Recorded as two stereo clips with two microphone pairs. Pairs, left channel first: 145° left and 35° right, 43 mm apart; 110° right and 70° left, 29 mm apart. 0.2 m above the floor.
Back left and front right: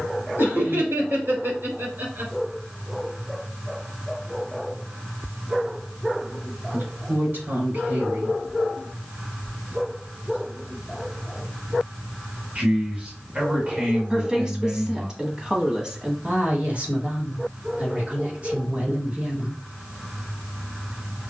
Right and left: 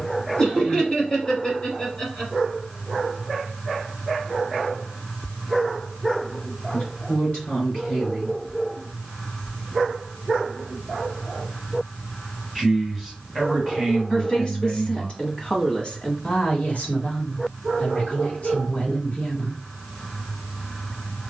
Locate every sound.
0.4 s laughter: 50° right, 2.5 m
6.7 s a woman speaking: 65° right, 3.5 m
12.6 s a man speaking: 30° right, 1.6 m
14.1 s a woman speaking: 100° right, 1.3 m
16.2 s a woman speaking: 85° right, 2 m